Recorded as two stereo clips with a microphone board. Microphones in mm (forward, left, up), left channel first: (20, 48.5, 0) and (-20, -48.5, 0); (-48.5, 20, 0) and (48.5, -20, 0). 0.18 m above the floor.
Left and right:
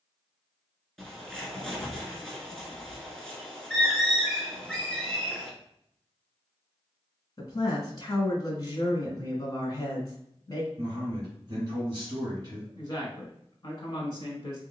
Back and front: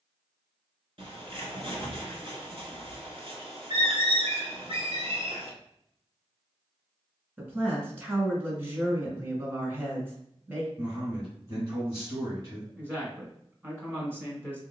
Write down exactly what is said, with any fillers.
The plants towered luxuriantly above our heads, making Muhammad then told the story to Exactly. I come on the same business.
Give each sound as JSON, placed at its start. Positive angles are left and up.
{"t": 1.0, "sound": "a bird", "azimuth_deg": -20, "distance_m": 1.5}
{"t": 7.4, "sound": "a woman speaking", "azimuth_deg": 35, "distance_m": 1.5}
{"t": 10.8, "sound": "a man speaking", "azimuth_deg": -70, "distance_m": 2.0}
{"t": 12.8, "sound": "a woman speaking", "azimuth_deg": 35, "distance_m": 1.3}